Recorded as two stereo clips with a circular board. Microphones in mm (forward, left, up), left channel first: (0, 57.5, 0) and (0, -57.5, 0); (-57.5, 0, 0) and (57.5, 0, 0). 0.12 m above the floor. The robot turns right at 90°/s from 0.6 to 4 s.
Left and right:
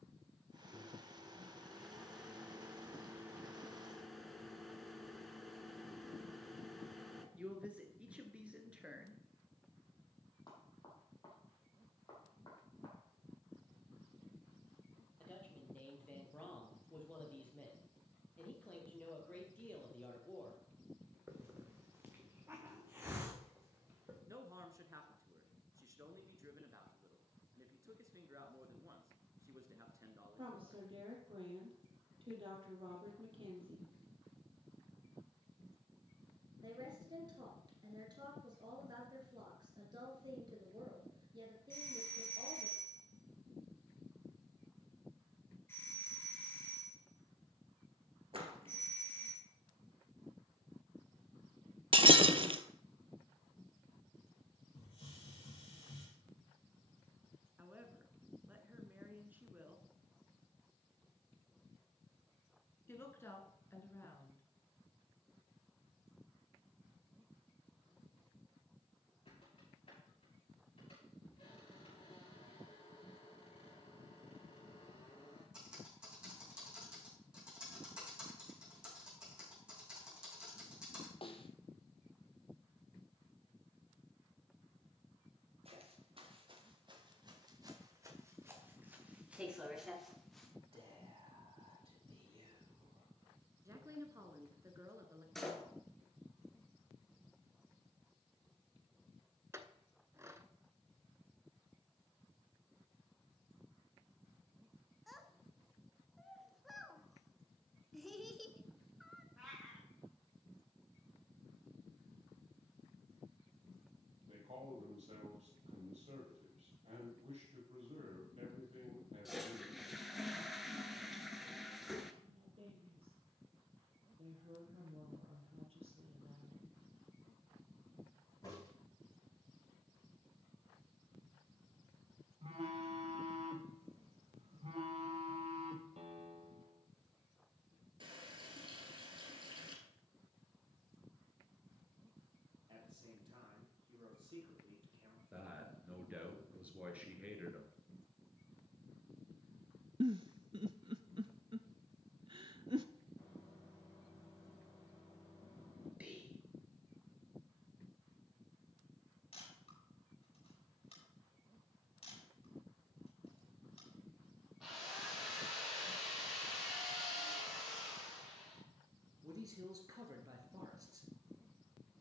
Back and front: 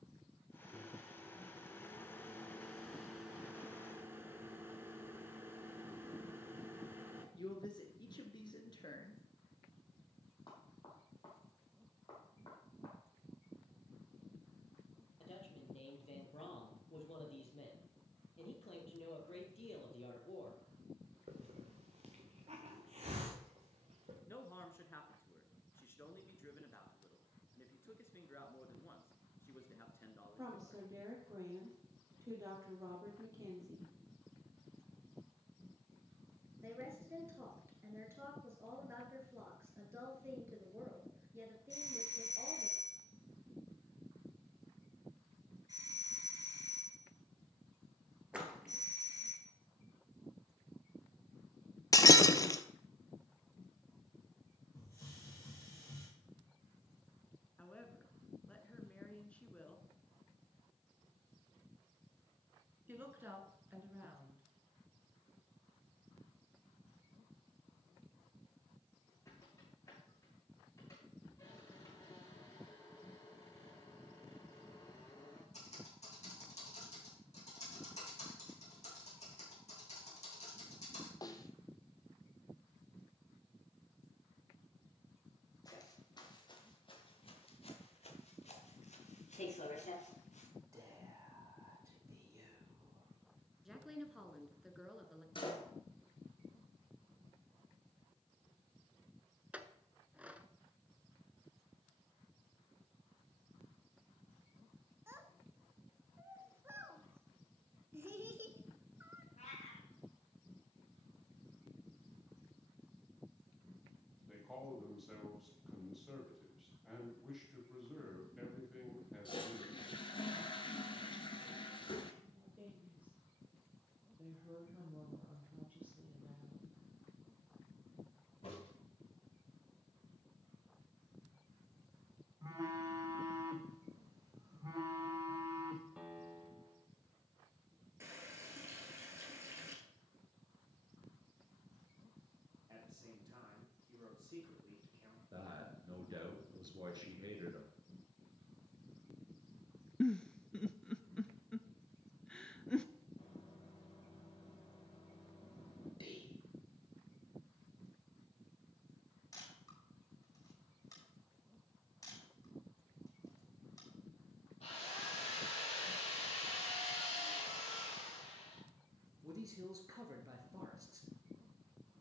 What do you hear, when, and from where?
0.7 s a microwave: 65° left, 1.1 m; by 7.2 s straight ahead, 1.1 m
7.3 s a man speaking: 165° right, 1.7 m
10.5 s knocking: 140° left, 3.5 m
15.2 s a man speaking: 165° left, 3 m
21.3 s a hiss: 20° right, 2.5 m
24.3 s a man speaking: 130° right, 1.3 m
30.4 s a woman speaking: 60° right, 3 m
36.6 s a woman speaking: 60° right, 2 m
41.7 s a doorbell: 35° left, 3 m
48.3 s a splash: 80° right, 2 m
51.9 s breaking glass: 125° right, 0.6 m
54.8 s a hiss: 115° left, 4 m
57.6 s a woman speaking: 125° right, 1.2 m
62.9 s a woman speaking: 50° left, 1.7 m
69.2 s a squeak: 125° left, 6 m
75.5 s typing on a keyboard: 175° right, 5 m
81.2 s a snare drum: 125° left, 1.0 m
85.7 s footsteps: 120° right, 2.5 m; by 90.5 s 175° left, 2.5 m
90.7 s whispering: 60° right, 7 m
93.7 s a woman speaking: 85° right, 1.4 m
95.3 s a door slam: 175° left, 1.7 m
99.5 s a clink: 65° right, 0.7 m
105.1 s a child speaking: straight ahead, 0.9 m
109.4 s a cat meowing: straight behind, 4.5 m
114.3 s a man speaking: 90° right, 4.5 m
119.2 s a toilet flushing: straight behind, 1.0 m
122.2 s a woman speaking: 75° right, 3.5 m
128.4 s a crack: 145° left, 5.5 m
132.4 s a phone buzzing: 60° right, 1.5 m
136.0 s a piano: 80° right, 1.2 m
138.0 s a running tap: 60° right, 1.6 m
142.7 s a man speaking: 50° right, 4 m
145.3 s a man speaking: 20° right, 1.9 m
150.0 s a giggle: 100° right, 0.5 m
153.2 s a microwave: 150° left, 4.5 m
156.0 s whispering: 165° right, 1.8 m
159.3 s a camera shutter: 120° left, 6.5 m
164.6 s a drill: 175° right, 5 m
169.2 s a man speaking: 45° right, 2.0 m